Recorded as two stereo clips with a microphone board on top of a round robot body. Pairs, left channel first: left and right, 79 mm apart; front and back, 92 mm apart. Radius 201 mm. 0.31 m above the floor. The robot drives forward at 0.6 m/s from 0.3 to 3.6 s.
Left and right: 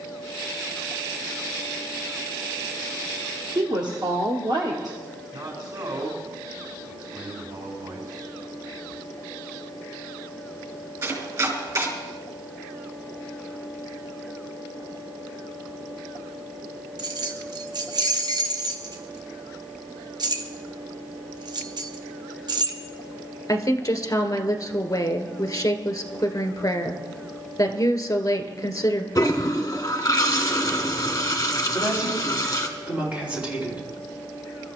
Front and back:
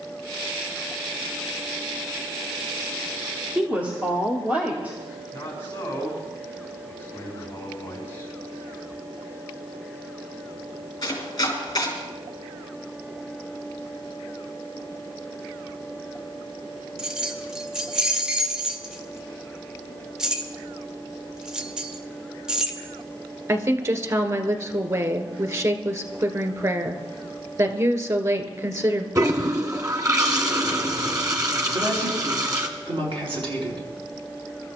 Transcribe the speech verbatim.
He was all white. Not so. We were all white. I think just how my lips will wave with shapeless, quivering prayer, that you so late considered. But I think the monk hesitated.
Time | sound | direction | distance
3.5 | a woman speaking | 105° right | 1.9 m
5.3 | a man speaking | 65° right | 6 m
11.0 | chopping | 45° right | 4.5 m
17.0 | keys jangling | 100° right | 1.5 m
23.5 | a woman speaking | 130° left | 2 m
29.1 | a toilet flushing | 135° left | 1.8 m
31.7 | a woman speaking | 165° right | 5.5 m